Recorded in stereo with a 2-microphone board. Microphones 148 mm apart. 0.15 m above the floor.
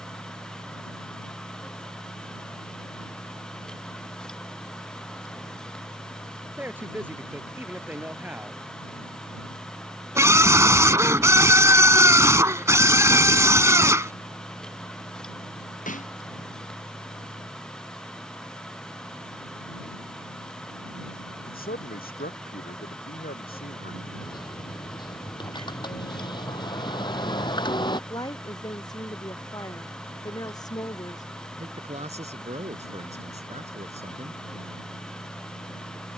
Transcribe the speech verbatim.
They're too busy to cook, even if they know how. It suddenly struck Peter that if he hadn't seen her... Light is very soon to be a fire, but now smolders. Take the process of voyage, for instance. That's worth something.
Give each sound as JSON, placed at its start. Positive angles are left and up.
{"t": 6.6, "sound": "a man speaking", "side_deg": -10}
{"t": 10.2, "sound": "a scream", "side_deg": -20}
{"t": 15.9, "sound": "a snare drum", "side_deg": 60}
{"t": 21.4, "sound": "a man speaking", "side_deg": 80}
{"t": 24.2, "sound": "a microwave", "side_deg": 30}
{"t": 28.1, "sound": "a woman speaking", "side_deg": 25}
{"t": 31.6, "sound": "a man speaking", "side_deg": -50}